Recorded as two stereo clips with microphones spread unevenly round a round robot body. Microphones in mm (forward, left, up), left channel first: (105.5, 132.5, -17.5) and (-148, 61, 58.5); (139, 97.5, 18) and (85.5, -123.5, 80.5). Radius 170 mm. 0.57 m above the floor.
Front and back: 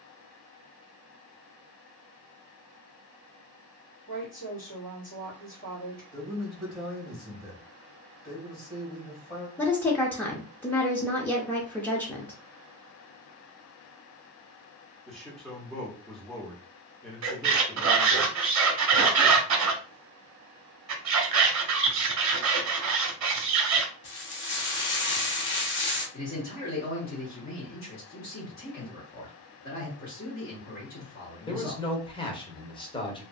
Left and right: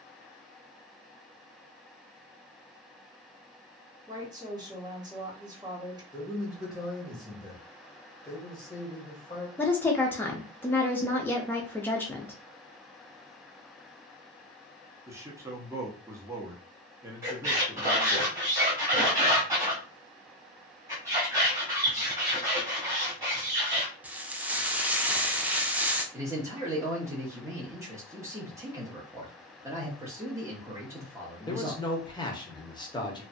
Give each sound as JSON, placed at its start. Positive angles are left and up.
{"t": 4.1, "sound": "a woman speaking", "azimuth_deg": -20, "distance_m": 1.4}
{"t": 6.1, "sound": "a man speaking", "azimuth_deg": 40, "distance_m": 1.5}
{"t": 9.6, "sound": "a woman speaking", "azimuth_deg": 50, "distance_m": 0.6}
{"t": 15.1, "sound": "a man speaking", "azimuth_deg": 0, "distance_m": 0.9}
{"t": 17.2, "sound": "a squeak", "azimuth_deg": 170, "distance_m": 0.9}
{"t": 24.0, "sound": "frying", "azimuth_deg": -10, "distance_m": 0.8}
{"t": 26.1, "sound": "a man speaking", "azimuth_deg": -15, "distance_m": 1.1}
{"t": 31.5, "sound": "a man speaking", "azimuth_deg": 45, "distance_m": 0.9}